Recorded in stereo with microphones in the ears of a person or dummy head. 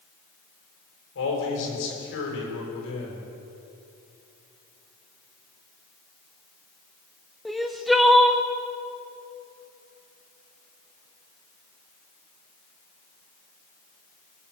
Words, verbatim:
All these insecurity were within. Please don't.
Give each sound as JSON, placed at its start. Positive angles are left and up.
{"t": 1.1, "sound": "a man speaking", "side_deg": 75, "distance_m": 5.0}
{"t": 7.5, "sound": "crying", "side_deg": 0, "distance_m": 0.5}